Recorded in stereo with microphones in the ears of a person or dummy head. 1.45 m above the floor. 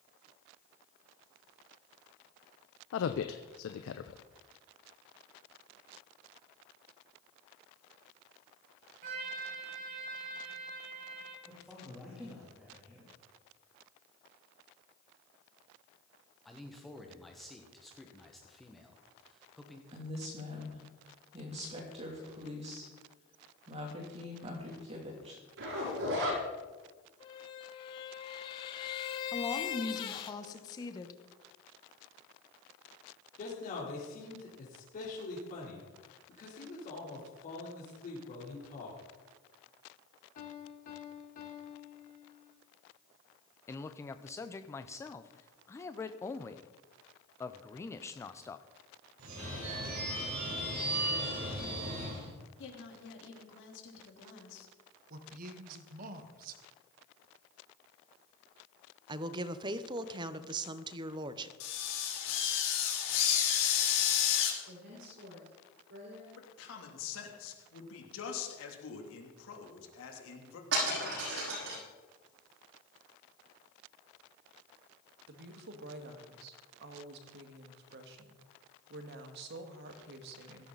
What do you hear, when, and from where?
2.9 s a man speaking: 80° left, 0.7 m
9.0 s a trumpet: 45° right (ahead or behind), 1.6 m
11.4 s a man speaking: centre (ahead or behind), 3 m
16.4 s a man speaking: centre (ahead or behind), 1.5 m
19.9 s a woman speaking: 35° right (ahead or behind), 3 m
25.6 s a zipper: 75° right (ahead or behind), 5 m
27.2 s a squeak: 30° left (ahead or behind), 1.0 m
29.3 s a woman speaking: 25° left (ahead or behind), 1.2 m
33.4 s a man speaking: 50° left (ahead or behind), 3.5 m
40.4 s a piano: 50° left (ahead or behind), 2.5 m
43.7 s a man speaking: 15° left (ahead or behind), 0.7 m
49.2 s a phone ringing: 60° right (ahead or behind), 3.5 m
52.6 s a woman speaking: 75° left (ahead or behind), 3.5 m
55.1 s a man speaking: 55° right (ahead or behind), 1.5 m
59.1 s a woman speaking: 25° right (ahead or behind), 0.9 m
61.6 s a drill: 85° left, 4 m
64.6 s a woman speaking: 80° right, 5 m
66.4 s a man speaking: 85° left, 3 m
70.7 s breaking glass: 75° right (ahead or behind), 8.5 m
75.3 s a woman speaking: 70° right (ahead or behind), 1.8 m